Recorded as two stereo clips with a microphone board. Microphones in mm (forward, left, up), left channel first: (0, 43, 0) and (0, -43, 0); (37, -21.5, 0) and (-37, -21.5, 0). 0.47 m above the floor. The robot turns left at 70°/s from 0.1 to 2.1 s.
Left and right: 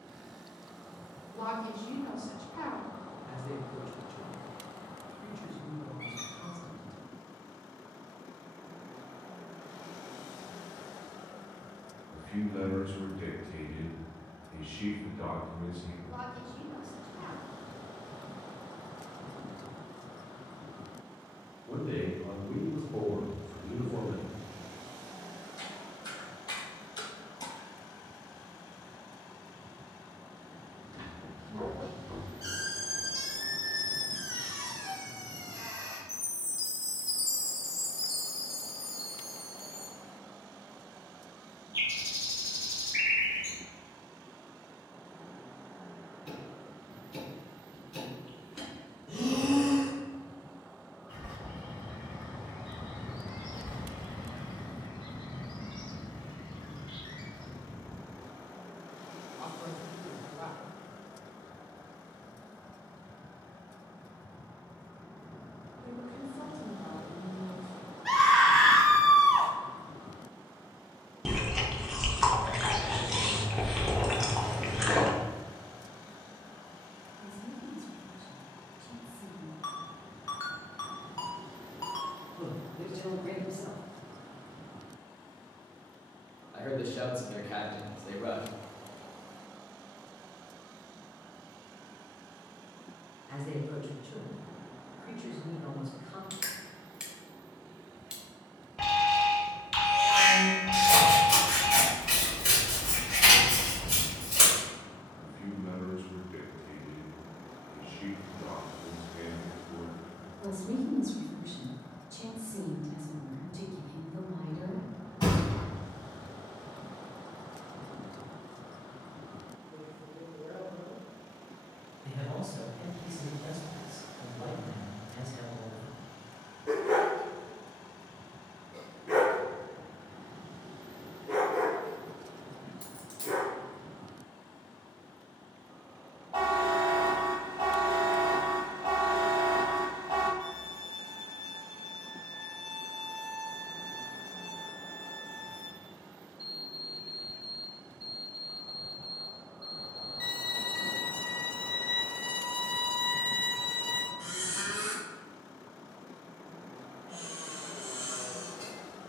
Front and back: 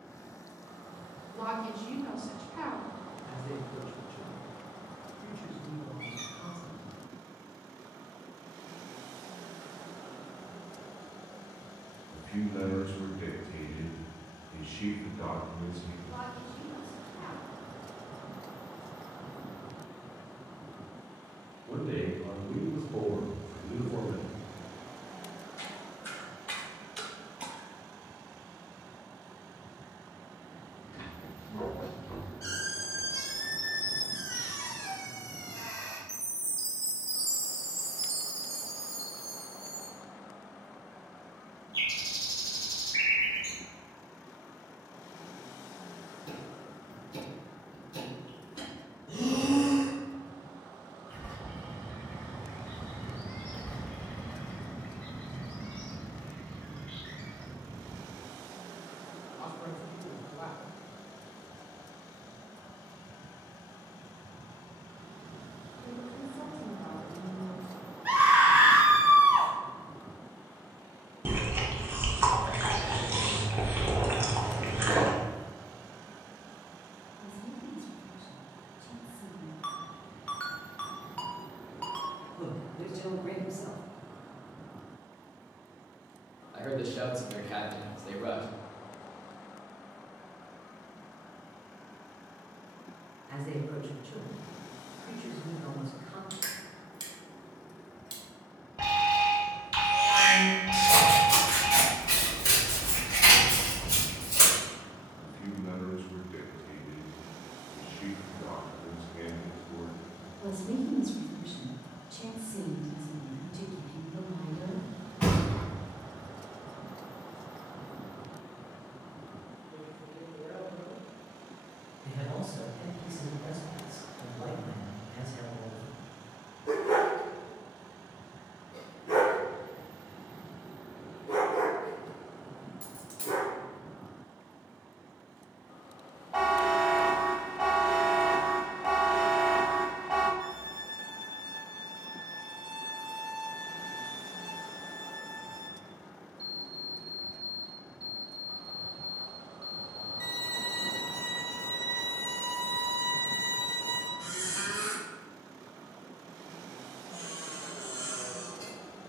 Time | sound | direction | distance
1.3 | a woman speaking | 135° left | 1.2 m
3.2 | a man speaking | 5° right | 0.8 m
6.0 | a squeak | 45° left | 1.2 m
12.1 | a man speaking | 20° right | 1.9 m
16.0 | a woman speaking | 25° right | 0.8 m
21.7 | a man speaking | 125° left | 1.4 m
25.6 | footsteps | 50° left | 1.4 m
30.9 | a squeak | 45° right | 1.1 m
36.1 | a chime | 170° right | 1.3 m
41.7 | a bird | 25° right | 1.2 m
46.3 | ticking | straight ahead | 1.4 m
49.1 | breathing | 5° right | 1.2 m
51.1 | a bird | 30° right | 1.2 m
53.5 | a bird | 70° left | 0.6 m
59.4 | a man speaking | 5° left | 1.9 m
65.8 | a woman speaking | 50° left | 1.9 m
68.0 | a scream | 175° left | 0.7 m
71.2 | chewing | 170° right | 0.5 m
77.2 | a woman speaking | 60° right | 1.2 m
79.6 | a ringtone | 65° left | 0.6 m
82.4 | a man speaking | 15° left | 1.6 m
86.5 | a man speaking | 100° left | 0.7 m
93.3 | a man speaking | 160° right | 1.2 m
96.3 | crushing | 170° right | 0.8 m
98.8 | an alarm | 175° left | 1.0 m
100.7 | scissors | 5° right | 2.0 m
105.2 | a man speaking | 40° left | 0.9 m
110.4 | a woman speaking | 105° right | 1.5 m
115.2 | a thud | 65° left | 1.6 m
119.7 | a man speaking | 105° right | 1.3 m
122.0 | a man speaking | 165° left | 1.4 m
126.7 | a dog barking | 10° right | 1.5 m
132.8 | a dropped coin | 70° left | 1.2 m
136.3 | a buzzer | 100° right | 0.7 m
140.4 | a violin | 10° left | 1.3 m
146.4 | an alarm clock | straight ahead | 1.8 m
150.2 | a violin | 25° left | 0.6 m
154.2 | a squeak | 35° right | 1.5 m